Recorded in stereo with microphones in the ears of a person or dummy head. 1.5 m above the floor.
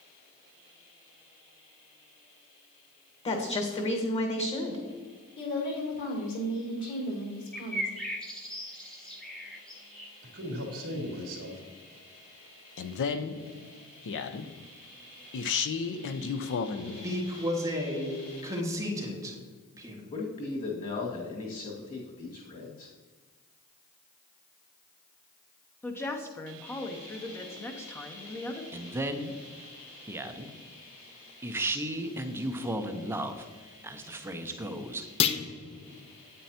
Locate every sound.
3.2 s a woman speaking: 30° left (ahead or behind), 1.4 m
5.4 s a woman speaking: 60° left (ahead or behind), 3 m
7.5 s a bird: centre (ahead or behind), 0.8 m
10.2 s a man speaking: 75° right (ahead or behind), 2.5 m
12.8 s a man speaking: 65° left (ahead or behind), 0.8 m
17.0 s a man speaking: 20° right (ahead or behind), 1.8 m
20.1 s a man speaking: 40° left (ahead or behind), 2 m
25.8 s a woman speaking: 10° left (ahead or behind), 0.7 m
28.7 s a man speaking: 15° right (ahead or behind), 0.6 m
35.2 s a clunk: 30° left (ahead or behind), 0.9 m